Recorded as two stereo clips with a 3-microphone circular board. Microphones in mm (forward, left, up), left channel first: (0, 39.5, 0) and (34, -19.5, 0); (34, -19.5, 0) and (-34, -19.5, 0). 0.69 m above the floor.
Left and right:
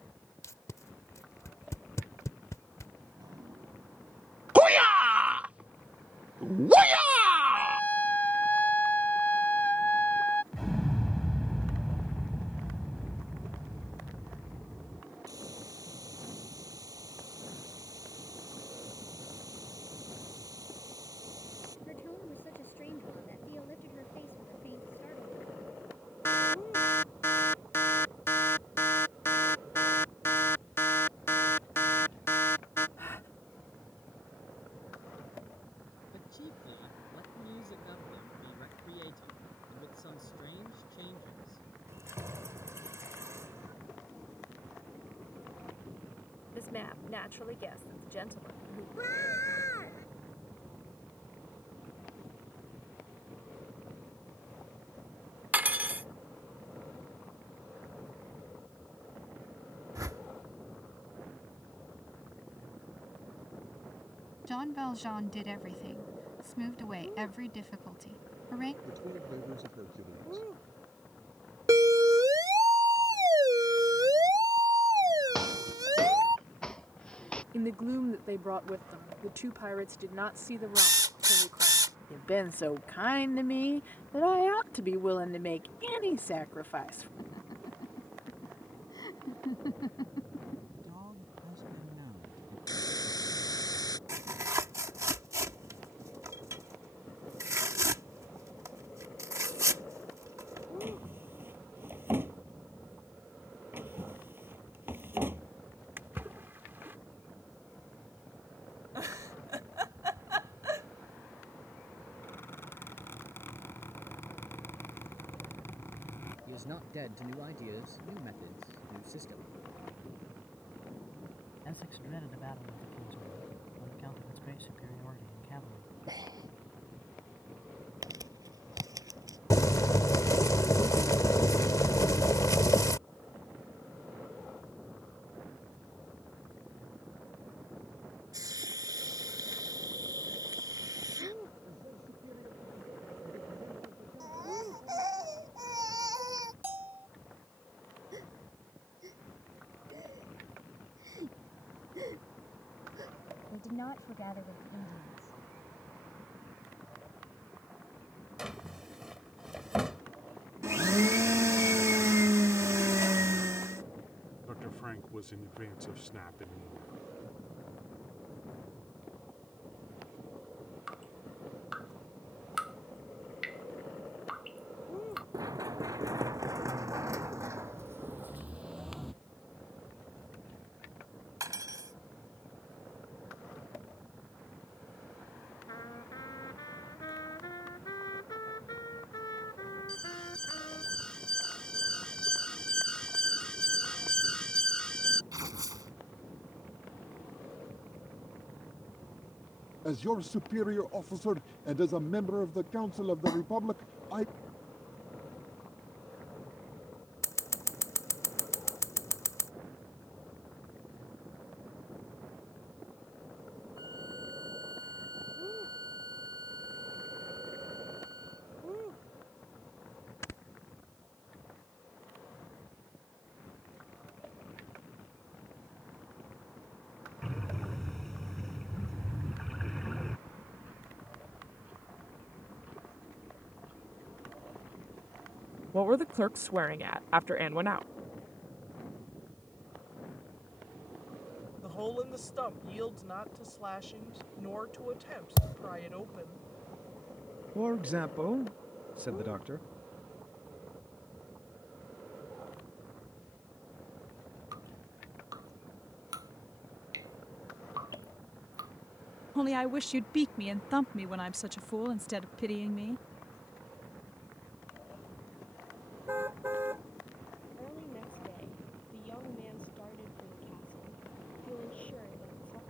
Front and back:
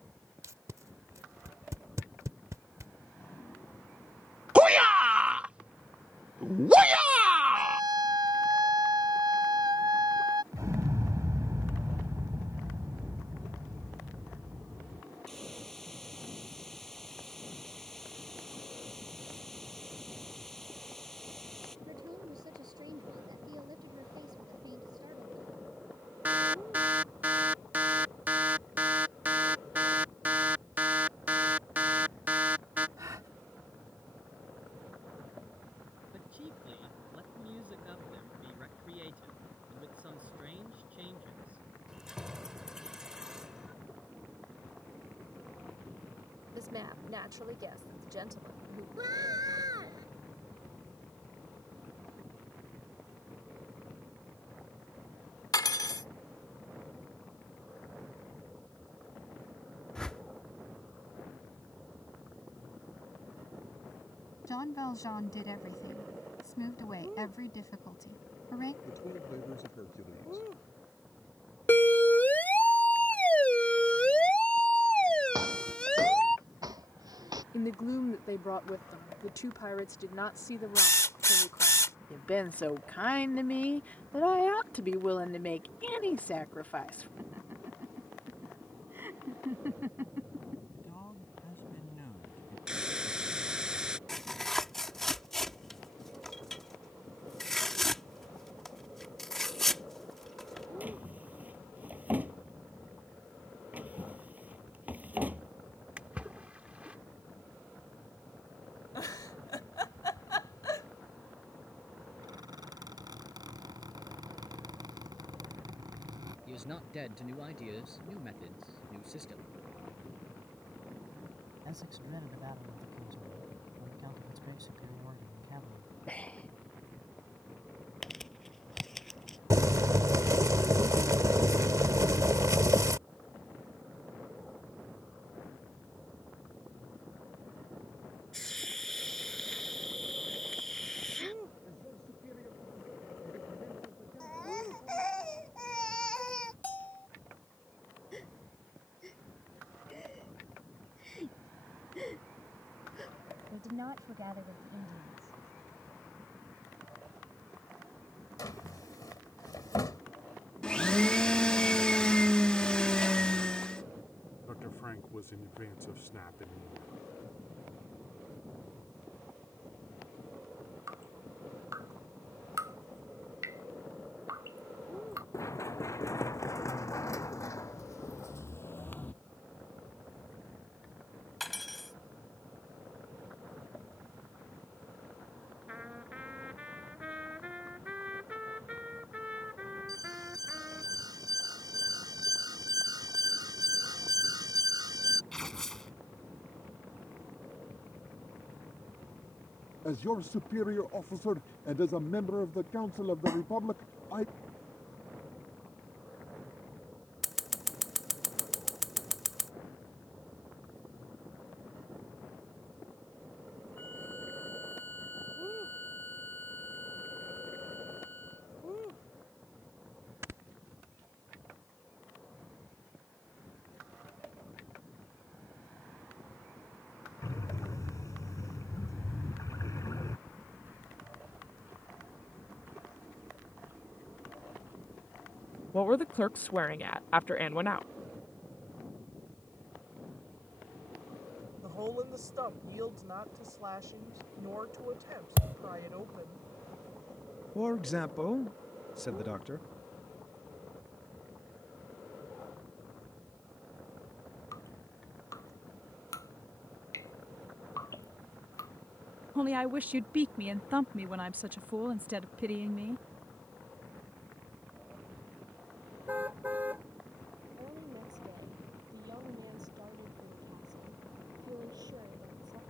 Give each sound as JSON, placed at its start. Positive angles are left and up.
{"t": 0.4, "sound": "tape being pulled", "azimuth_deg": 150}
{"t": 3.0, "sound": "dripping", "azimuth_deg": -55}
{"t": 4.5, "sound": "a shout", "azimuth_deg": -115}
{"t": 7.5, "sound": "a trumpet", "azimuth_deg": -175}
{"t": 10.5, "sound": "an explosion", "azimuth_deg": -155}
{"t": 15.3, "sound": "a hiss", "azimuth_deg": -85}
{"t": 21.9, "sound": "a woman speaking", "azimuth_deg": 180}
{"t": 26.2, "sound": "an alarm", "azimuth_deg": 130}
{"t": 33.0, "sound": "a gasp", "azimuth_deg": 165}
{"t": 36.1, "sound": "a man speaking", "azimuth_deg": 110}
{"t": 41.9, "sound": "keys jangling", "azimuth_deg": -100}
{"t": 46.5, "sound": "a woman speaking", "azimuth_deg": 175}
{"t": 49.0, "sound": "a scream", "azimuth_deg": 165}
{"t": 55.5, "sound": "cutlery clinking", "azimuth_deg": 5}
{"t": 60.0, "sound": "a whoosh", "azimuth_deg": -75}
{"t": 64.5, "sound": "a woman speaking", "azimuth_deg": 30}
{"t": 68.8, "sound": "a man speaking", "azimuth_deg": -35}
{"t": 71.7, "sound": "a siren", "azimuth_deg": -55}
{"t": 75.3, "sound": "footsteps", "azimuth_deg": -155}
{"t": 77.5, "sound": "a woman speaking", "azimuth_deg": -20}
{"t": 80.8, "sound": "a drill", "azimuth_deg": -40}
{"t": 82.1, "sound": "a woman speaking", "azimuth_deg": 65}
{"t": 87.2, "sound": "laughter", "azimuth_deg": 125}
{"t": 90.7, "sound": "a man speaking", "azimuth_deg": -55}
{"t": 92.7, "sound": "a hiss", "azimuth_deg": 100}
{"t": 94.1, "sound": "tearing paper", "azimuth_deg": -85}
{"t": 100.8, "sound": "a drawer", "azimuth_deg": -115}
{"t": 106.0, "sound": "a splash", "azimuth_deg": -110}
{"t": 109.0, "sound": "a giggle", "azimuth_deg": -25}
{"t": 112.2, "sound": "a squeak", "azimuth_deg": 175}
{"t": 116.5, "sound": "a man speaking", "azimuth_deg": -100}
{"t": 121.7, "sound": "a man speaking", "azimuth_deg": -175}
{"t": 126.1, "sound": "breathing", "azimuth_deg": -70}
{"t": 128.0, "sound": "crumpling", "azimuth_deg": -85}
{"t": 129.5, "sound": "boiling", "azimuth_deg": 150}
{"t": 138.3, "sound": "a hiss", "azimuth_deg": -85}
{"t": 141.7, "sound": "a man speaking", "azimuth_deg": -80}
{"t": 144.2, "sound": "a baby crying", "azimuth_deg": -75}
{"t": 146.6, "sound": "a bell", "azimuth_deg": -35}
{"t": 148.1, "sound": "a gasp", "azimuth_deg": -85}
{"t": 153.5, "sound": "a woman speaking", "azimuth_deg": 155}
{"t": 158.4, "sound": "a drawer", "azimuth_deg": 20}
{"t": 160.6, "sound": "a blender", "azimuth_deg": -70}
{"t": 164.5, "sound": "a man speaking", "azimuth_deg": 45}
{"t": 170.9, "sound": "dripping", "azimuth_deg": -145}
{"t": 175.3, "sound": "running footsteps", "azimuth_deg": -40}
{"t": 181.4, "sound": "cutlery clinking", "azimuth_deg": -90}
{"t": 185.7, "sound": "a trumpet", "azimuth_deg": 110}
{"t": 189.9, "sound": "an alarm", "azimuth_deg": -160}
{"t": 195.3, "sound": "tearing paper", "azimuth_deg": -85}
{"t": 199.8, "sound": "a man speaking", "azimuth_deg": 35}
{"t": 203.3, "sound": "a snare drum", "azimuth_deg": 135}
{"t": 207.2, "sound": "scissors", "azimuth_deg": 95}
{"t": 213.8, "sound": "a violin", "azimuth_deg": -60}
{"t": 220.2, "sound": "snoring", "azimuth_deg": 145}
{"t": 227.2, "sound": "breathing", "azimuth_deg": 35}
{"t": 230.3, "sound": "ticking", "azimuth_deg": -125}
{"t": 235.7, "sound": "a woman speaking", "azimuth_deg": -45}
{"t": 241.6, "sound": "a woman speaking", "azimuth_deg": -150}
{"t": 245.4, "sound": "a thud", "azimuth_deg": 120}
{"t": 247.6, "sound": "a man speaking", "azimuth_deg": -75}
{"t": 254.5, "sound": "dripping", "azimuth_deg": -35}
{"t": 259.4, "sound": "a woman speaking", "azimuth_deg": -140}
{"t": 266.1, "sound": "a car horn", "azimuth_deg": -115}
{"t": 267.6, "sound": "a woman speaking", "azimuth_deg": -170}